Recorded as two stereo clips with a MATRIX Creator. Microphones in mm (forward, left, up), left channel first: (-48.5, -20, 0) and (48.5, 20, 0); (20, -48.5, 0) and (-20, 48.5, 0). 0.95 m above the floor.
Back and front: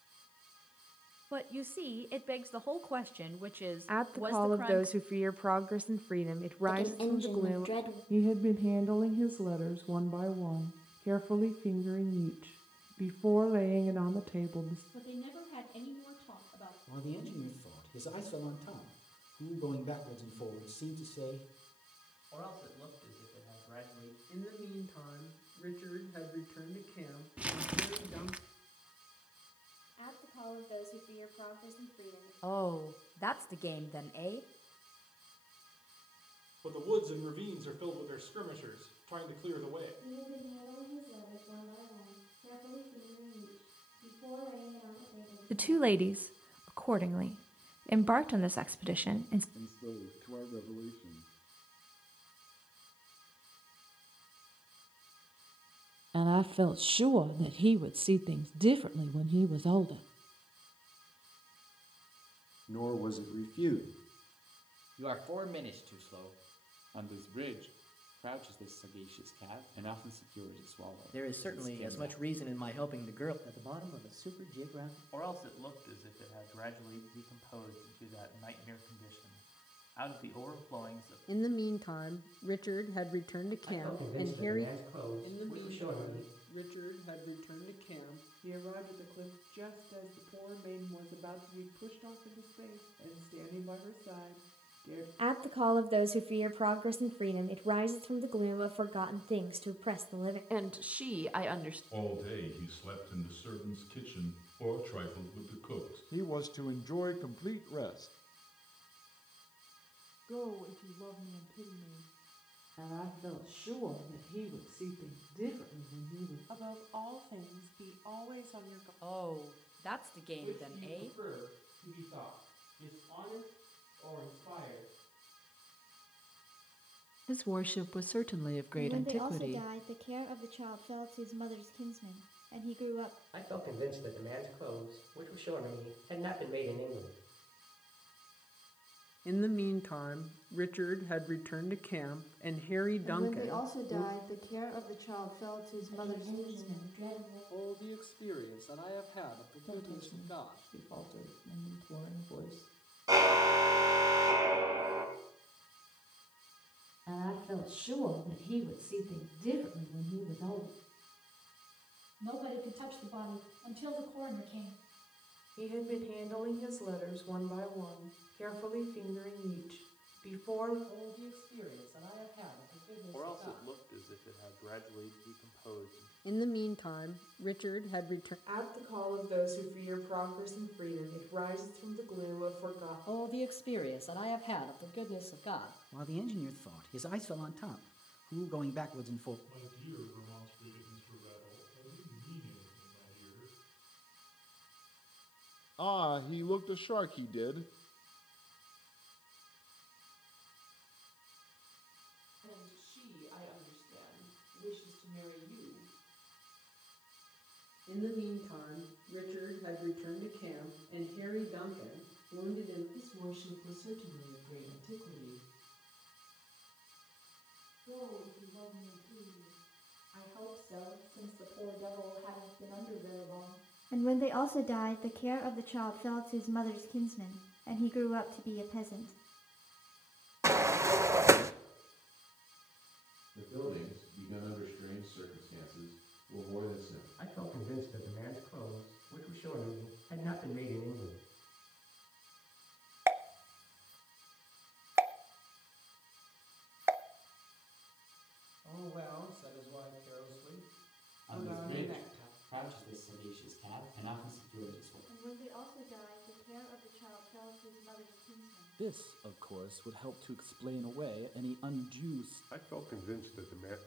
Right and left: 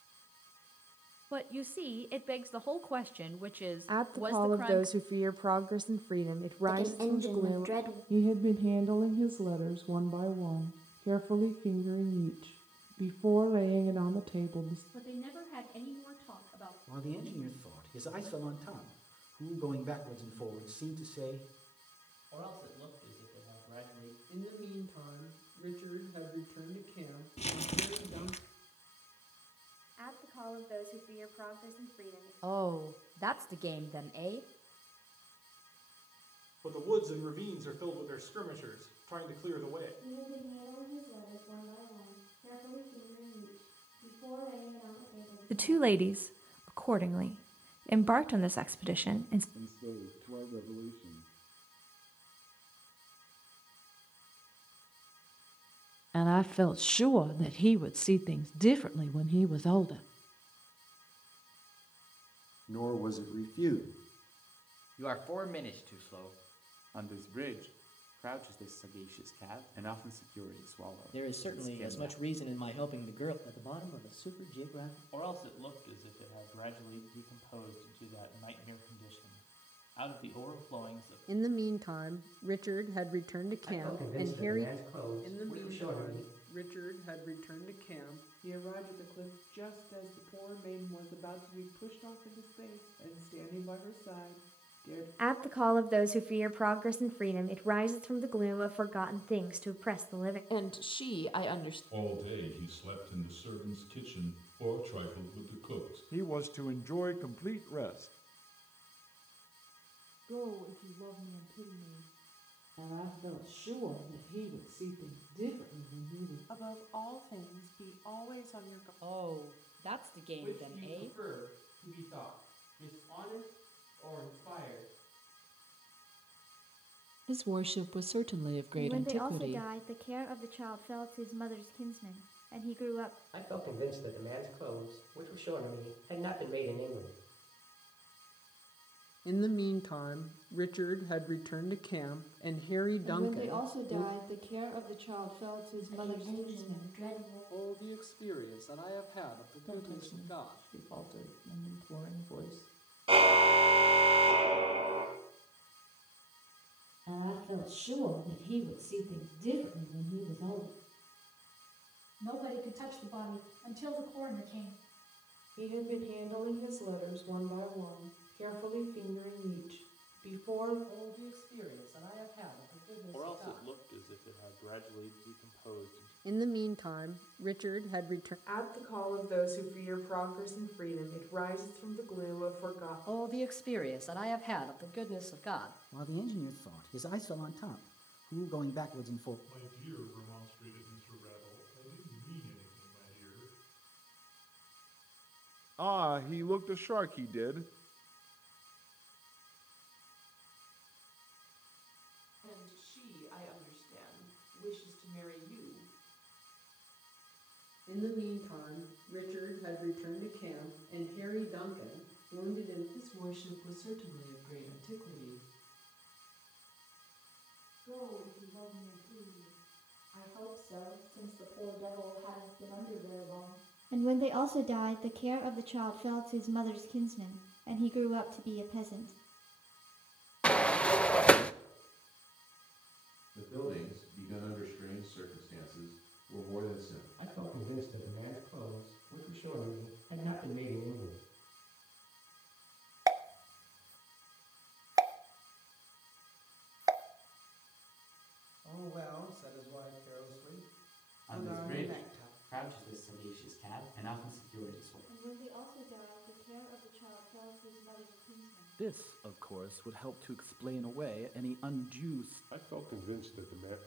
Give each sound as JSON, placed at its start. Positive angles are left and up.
{"t": 1.3, "sound": "a woman speaking", "azimuth_deg": 60, "distance_m": 0.6}
{"t": 3.9, "sound": "a woman speaking", "azimuth_deg": 95, "distance_m": 0.6}
{"t": 6.7, "sound": "a woman speaking", "azimuth_deg": 175, "distance_m": 2.0}
{"t": 8.1, "sound": "a woman speaking", "azimuth_deg": 90, "distance_m": 0.9}
{"t": 14.9, "sound": "a woman speaking", "azimuth_deg": -140, "distance_m": 2.0}
{"t": 16.9, "sound": "a man speaking", "azimuth_deg": -170, "distance_m": 3.0}
{"t": 22.3, "sound": "a man speaking", "azimuth_deg": 110, "distance_m": 5.5}
{"t": 24.3, "sound": "a woman speaking", "azimuth_deg": 130, "distance_m": 3.0}
{"t": 27.4, "sound": "crumpling", "azimuth_deg": -55, "distance_m": 0.8}
{"t": 30.0, "sound": "a woman speaking", "azimuth_deg": -170, "distance_m": 2.5}
{"t": 32.4, "sound": "a woman speaking", "azimuth_deg": 155, "distance_m": 1.0}
{"t": 36.6, "sound": "a man speaking", "azimuth_deg": 50, "distance_m": 3.0}
{"t": 40.0, "sound": "a woman speaking", "azimuth_deg": 50, "distance_m": 9.0}
{"t": 45.5, "sound": "a woman speaking", "azimuth_deg": 65, "distance_m": 0.6}
{"t": 49.5, "sound": "a man speaking", "azimuth_deg": 135, "distance_m": 1.4}
{"t": 56.1, "sound": "a woman speaking", "azimuth_deg": 10, "distance_m": 0.5}
{"t": 62.7, "sound": "a man speaking", "azimuth_deg": -120, "distance_m": 1.9}
{"t": 65.0, "sound": "a man speaking", "azimuth_deg": 5, "distance_m": 1.8}
{"t": 66.9, "sound": "a man speaking", "azimuth_deg": 45, "distance_m": 1.4}
{"t": 71.1, "sound": "a man speaking", "azimuth_deg": -85, "distance_m": 1.3}
{"t": 73.4, "sound": "a man speaking", "azimuth_deg": -30, "distance_m": 1.7}
{"t": 75.1, "sound": "a man speaking", "azimuth_deg": -90, "distance_m": 2.0}
{"t": 81.3, "sound": "a woman speaking", "azimuth_deg": 160, "distance_m": 0.7}
{"t": 83.7, "sound": "a man speaking", "azimuth_deg": 50, "distance_m": 9.5}
{"t": 85.2, "sound": "a woman speaking", "azimuth_deg": -140, "distance_m": 2.0}
{"t": 88.4, "sound": "a woman speaking", "azimuth_deg": 0, "distance_m": 2.0}
{"t": 95.2, "sound": "a woman speaking", "azimuth_deg": 30, "distance_m": 1.2}
{"t": 100.5, "sound": "a woman speaking", "azimuth_deg": -50, "distance_m": 1.2}
{"t": 101.9, "sound": "a man speaking", "azimuth_deg": 125, "distance_m": 4.5}
{"t": 106.1, "sound": "a man speaking", "azimuth_deg": -125, "distance_m": 1.0}
{"t": 110.3, "sound": "a woman speaking", "azimuth_deg": 110, "distance_m": 1.5}
{"t": 112.8, "sound": "a woman speaking", "azimuth_deg": 105, "distance_m": 2.5}
{"t": 116.5, "sound": "a woman speaking", "azimuth_deg": -15, "distance_m": 1.9}
{"t": 119.0, "sound": "a woman speaking", "azimuth_deg": 115, "distance_m": 1.2}
{"t": 120.4, "sound": "a man speaking", "azimuth_deg": 35, "distance_m": 6.5}
{"t": 127.3, "sound": "a woman speaking", "azimuth_deg": 125, "distance_m": 0.9}
{"t": 128.8, "sound": "a woman speaking", "azimuth_deg": 35, "distance_m": 1.1}
{"t": 133.3, "sound": "a man speaking", "azimuth_deg": 65, "distance_m": 4.5}
{"t": 139.2, "sound": "a woman speaking", "azimuth_deg": -90, "distance_m": 0.9}
{"t": 143.0, "sound": "a woman speaking", "azimuth_deg": 145, "distance_m": 2.0}
{"t": 145.9, "sound": "a woman speaking", "azimuth_deg": 20, "distance_m": 10.0}
{"t": 147.5, "sound": "a man speaking", "azimuth_deg": -115, "distance_m": 1.9}
{"t": 149.7, "sound": "a woman speaking", "azimuth_deg": -135, "distance_m": 2.0}
{"t": 153.1, "sound": "a car horn", "azimuth_deg": 80, "distance_m": 3.0}
{"t": 157.1, "sound": "a woman speaking", "azimuth_deg": 105, "distance_m": 5.5}
{"t": 162.2, "sound": "a woman speaking", "azimuth_deg": 50, "distance_m": 9.5}
{"t": 165.6, "sound": "a woman speaking", "azimuth_deg": 115, "distance_m": 4.0}
{"t": 170.9, "sound": "a man speaking", "azimuth_deg": 60, "distance_m": 5.5}
{"t": 173.1, "sound": "a man speaking", "azimuth_deg": -100, "distance_m": 1.8}
{"t": 176.2, "sound": "a woman speaking", "azimuth_deg": 160, "distance_m": 0.6}
{"t": 178.5, "sound": "a woman speaking", "azimuth_deg": 0, "distance_m": 4.0}
{"t": 183.1, "sound": "a man speaking", "azimuth_deg": -150, "distance_m": 1.5}
{"t": 185.9, "sound": "a man speaking", "azimuth_deg": -75, "distance_m": 1.0}
{"t": 189.5, "sound": "a man speaking", "azimuth_deg": 5, "distance_m": 9.0}
{"t": 195.8, "sound": "a man speaking", "azimuth_deg": 175, "distance_m": 0.6}
{"t": 202.4, "sound": "a woman speaking", "azimuth_deg": 15, "distance_m": 8.5}
{"t": 207.9, "sound": "a woman speaking", "azimuth_deg": 55, "distance_m": 5.0}
{"t": 212.9, "sound": "a woman speaking", "azimuth_deg": 15, "distance_m": 7.5}
{"t": 217.8, "sound": "a woman speaking", "azimuth_deg": 35, "distance_m": 8.0}
{"t": 220.1, "sound": "a woman speaking", "azimuth_deg": 65, "distance_m": 8.0}
{"t": 223.9, "sound": "a woman speaking", "azimuth_deg": 135, "distance_m": 1.5}
{"t": 230.4, "sound": "a sliding door", "azimuth_deg": 0, "distance_m": 0.6}
{"t": 233.3, "sound": "a man speaking", "azimuth_deg": 20, "distance_m": 9.0}
{"t": 237.2, "sound": "a man speaking", "azimuth_deg": 140, "distance_m": 6.5}
{"t": 243.1, "sound": "a pop", "azimuth_deg": 75, "distance_m": 0.6}
{"t": 248.6, "sound": "a man speaking", "azimuth_deg": 55, "distance_m": 4.5}
{"t": 251.3, "sound": "a man speaking", "azimuth_deg": 5, "distance_m": 6.5}
{"t": 255.1, "sound": "a woman speaking", "azimuth_deg": 105, "distance_m": 7.0}
{"t": 258.8, "sound": "a man speaking", "azimuth_deg": 40, "distance_m": 0.8}
{"t": 262.5, "sound": "a man speaking", "azimuth_deg": 130, "distance_m": 1.8}